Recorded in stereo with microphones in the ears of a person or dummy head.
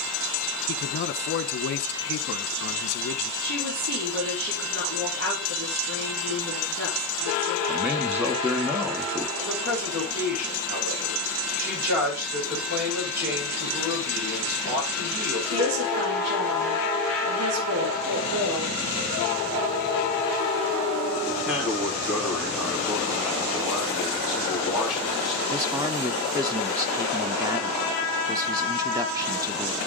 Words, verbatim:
He could not afford to waste paper on his original. She would see whether she could not walk out of the strange luminous dust. The man is out there now. For the present occasion, however, she judged that the claim of Jane to her obedience ought to yield. He is a fine gentleman, and his will will will. Candlewood guttering on a book dilapidated single washings. This army of prisoners taken in battle was his introduction to the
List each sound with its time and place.
0.7 s a man speaking: 55° left (ahead or behind), 1.2 m
3.4 s a woman speaking: 65° right (ahead or behind), 4 m
7.7 s a man speaking: 10° right (ahead or behind), 1.6 m
9.4 s a man speaking: 55° right (ahead or behind), 5 m
15.5 s a woman speaking: 85° right, 4.5 m
21.3 s a man speaking: 15° right (ahead or behind), 3.5 m
25.5 s a man speaking: 15° right (ahead or behind), 0.5 m